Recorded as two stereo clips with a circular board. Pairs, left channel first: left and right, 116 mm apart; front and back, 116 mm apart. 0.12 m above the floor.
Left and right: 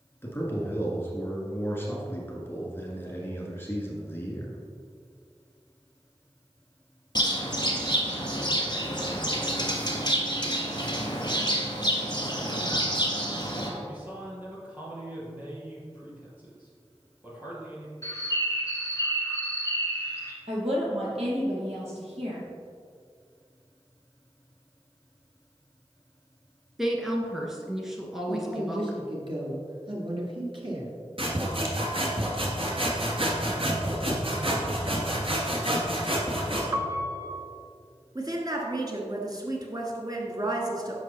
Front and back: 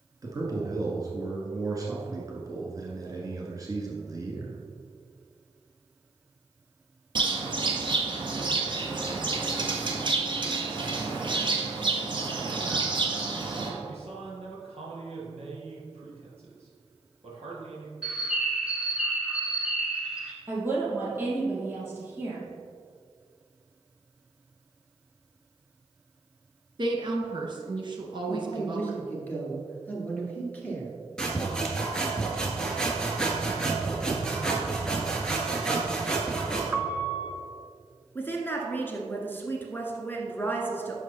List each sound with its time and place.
0.2 s a man speaking: 150° left, 1.7 m
7.2 s a bird: 140° left, 1.4 m
13.9 s a man speaking: 160° right, 3 m
18.0 s a bird: 105° left, 1.8 m
20.5 s a woman speaking: 110° right, 3.5 m
26.8 s a woman speaking: 175° right, 1.4 m
28.3 s a man speaking: 70° right, 2 m
31.2 s sawing: 80° right, 1.9 m
36.7 s a piano: 120° right, 0.7 m
38.1 s a woman speaking: 60° right, 1.4 m